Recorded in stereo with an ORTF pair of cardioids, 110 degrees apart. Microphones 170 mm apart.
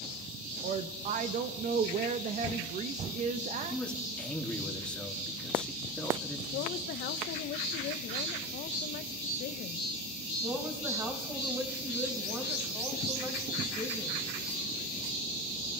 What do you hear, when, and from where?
0.6 s a woman speaking: 45° right, 0.9 m
3.7 s a man speaking: 5° left, 2.5 m
6.5 s a woman speaking: 70° left, 0.6 m
10.4 s a woman speaking: 20° right, 5 m